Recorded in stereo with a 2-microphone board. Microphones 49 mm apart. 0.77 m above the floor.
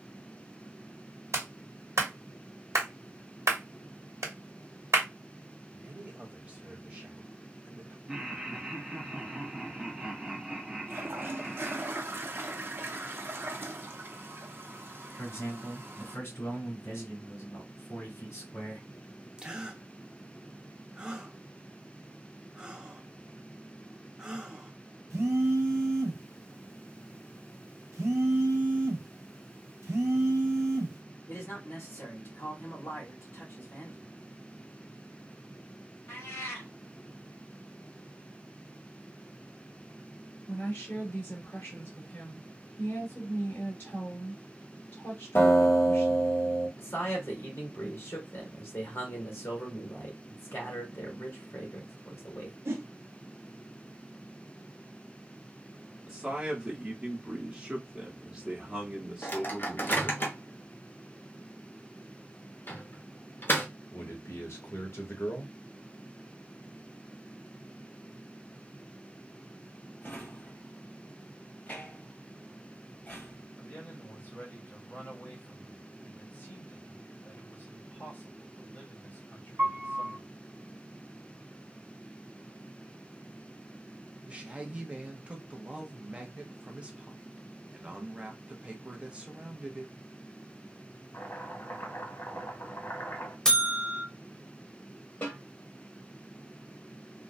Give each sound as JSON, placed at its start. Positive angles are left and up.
{"t": 1.3, "sound": "a clap", "side_deg": -75, "distance_m": 1.3}
{"t": 5.7, "sound": "a man speaking", "side_deg": -25, "distance_m": 1.2}
{"t": 8.1, "sound": "laughter", "side_deg": -15, "distance_m": 0.5}
{"t": 10.9, "sound": "a toilet flushing", "side_deg": -50, "distance_m": 0.5}
{"t": 15.2, "sound": "a man speaking", "side_deg": 65, "distance_m": 2.5}
{"t": 19.4, "sound": "a gasp", "side_deg": -15, "distance_m": 0.5}
{"t": 25.1, "sound": "a phone buzzing", "side_deg": -80, "distance_m": 1.0}
{"t": 31.3, "sound": "a man speaking", "side_deg": 60, "distance_m": 1.9}
{"t": 36.1, "sound": "a cat meowing", "side_deg": 55, "distance_m": 1.5}
{"t": 40.5, "sound": "a woman speaking", "side_deg": 50, "distance_m": 2.5}
{"t": 45.4, "sound": "a guitar", "side_deg": 60, "distance_m": 1.1}
{"t": 46.8, "sound": "a man speaking", "side_deg": 60, "distance_m": 2.0}
{"t": 52.6, "sound": "a whoosh", "side_deg": -60, "distance_m": 0.8}
{"t": 56.1, "sound": "a man speaking", "side_deg": -15, "distance_m": 1.3}
{"t": 59.2, "sound": "a microwave", "side_deg": 45, "distance_m": 0.8}
{"t": 63.9, "sound": "a man speaking", "side_deg": 65, "distance_m": 1.3}
{"t": 70.0, "sound": "a drawer", "side_deg": 35, "distance_m": 1.7}
{"t": 73.6, "sound": "a man speaking", "side_deg": 40, "distance_m": 1.9}
{"t": 79.6, "sound": "a piano", "side_deg": -60, "distance_m": 1.5}
{"t": 84.3, "sound": "a man speaking", "side_deg": -25, "distance_m": 0.7}
{"t": 91.1, "sound": "chopping", "side_deg": 60, "distance_m": 0.9}
{"t": 93.5, "sound": "a buzzer", "side_deg": 10, "distance_m": 0.6}
{"t": 95.2, "sound": "a snare drum", "side_deg": 40, "distance_m": 1.5}